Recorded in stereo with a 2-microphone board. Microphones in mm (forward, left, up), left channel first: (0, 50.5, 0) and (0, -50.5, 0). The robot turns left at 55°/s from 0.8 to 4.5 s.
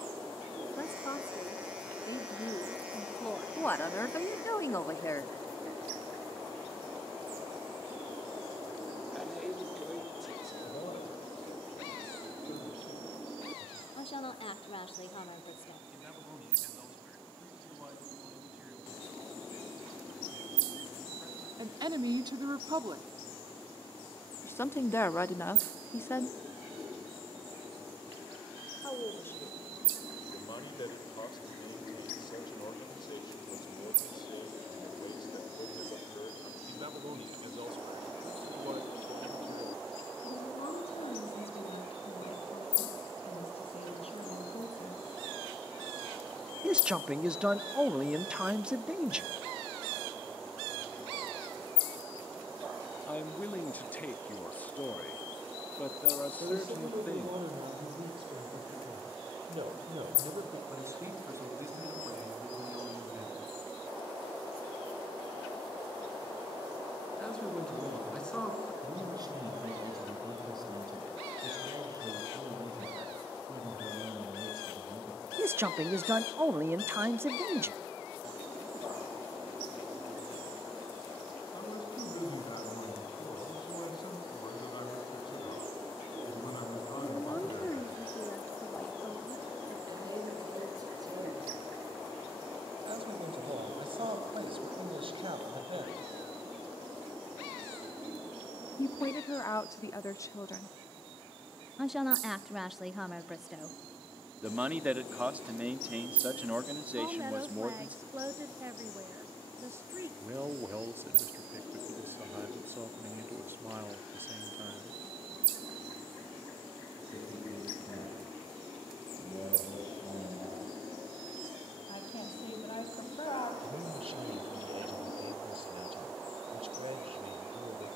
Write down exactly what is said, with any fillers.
Let's faster. Big view and floor. What on earth are you doing over here? I shall not act rashly, Hammer and Bristow. An enemy to the Republic. There's something there, right enough, he said. How old is she? The money that it cost to maintain such an organization was more concealed in the ways that would have occurred in Babylonia as elsewhere. This is what it was going to do. This jumping is done only in times of danger. I am willing to take your story, but there are certain things. No, no, never put my speech for the listening brain As we went along, I saw one machine break into the Buffalo Cemetery. This jumping is done only in times of danger. He pointed her out to the other children. I shall not act rashly, Hammer Bristow. The money that it cost to maintain such an organization was more than... exploded everywhere. The street... Well, well, said Mister Pickwick with a sigh, but softening into a smile at the same time. I can't say that I prefer... The moon shine from the edge of the Buffalo Cemetery, which gradually grew a bit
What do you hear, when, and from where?
0.8 s a woman speaking: 145° left, 1.2 m; by 3.5 s straight ahead, 1.2 m
3.6 s a woman speaking: 15° left (ahead or behind), 1.0 m; by 5.3 s 30° left (ahead or behind), 1.0 m
9.1 s a man speaking: centre (ahead or behind), 1.9 m
10.6 s a man speaking: 70° left (ahead or behind), 3.5 m
13.9 s a woman speaking: 65° left (ahead or behind), 1.5 m
15.9 s a man speaking: 10° right (ahead or behind), 5 m
21.6 s a woman speaking: 40° right (ahead or behind), 1.0 m
24.4 s a woman speaking: 25° left (ahead or behind), 0.7 m
28.8 s a woman speaking: 20° left (ahead or behind), 1.9 m
30.3 s a man speaking: 45° left (ahead or behind), 2.5 m
36.7 s a man speaking: 60° right (ahead or behind), 1.6 m
40.2 s a woman speaking: 75° left (ahead or behind), 7.5 m
46.6 s a man speaking: 10° right (ahead or behind), 0.6 m
53.1 s a man speaking: 15° left (ahead or behind), 0.7 m
56.4 s a woman speaking: 60° right (ahead or behind), 2 m
60.7 s a man speaking: 30° right (ahead or behind), 7.5 m
67.2 s a man speaking: 5° left (ahead or behind), 6.5 m
68.8 s a man speaking: 40° right (ahead or behind), 9 m
75.4 s a man speaking: 25° right (ahead or behind), 0.6 m
81.5 s a man speaking: 45° left (ahead or behind), 6 m
87.0 s a woman speaking: 15° left (ahead or behind), 1.6 m
89.9 s a man speaking: 40° right (ahead or behind), 8 m
92.8 s a man speaking: 60° right (ahead or behind), 4 m
98.8 s a woman speaking: 30° left (ahead or behind), 0.7 m
101.8 s a woman speaking: centre (ahead or behind), 0.8 m
104.4 s a man speaking: 15° right (ahead or behind), 0.8 m
107.0 s a woman speaking: 25° right (ahead or behind), 0.7 m
110.2 s a man speaking: 20° right (ahead or behind), 0.6 m
117.1 s a man speaking: 30° left (ahead or behind), 9.5 m
121.9 s a woman speaking: 55° left (ahead or behind), 3.5 m
123.6 s a man speaking: 70° right (ahead or behind), 2 m